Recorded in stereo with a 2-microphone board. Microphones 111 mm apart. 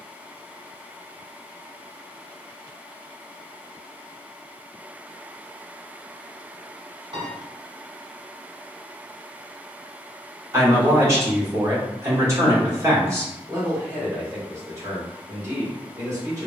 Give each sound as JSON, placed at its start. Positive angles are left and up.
{"t": 7.1, "sound": "a piano", "side_deg": -50, "distance_m": 1.7}
{"t": 10.5, "sound": "a man speaking", "side_deg": -25, "distance_m": 1.3}
{"t": 13.5, "sound": "a man speaking", "side_deg": -30, "distance_m": 1.8}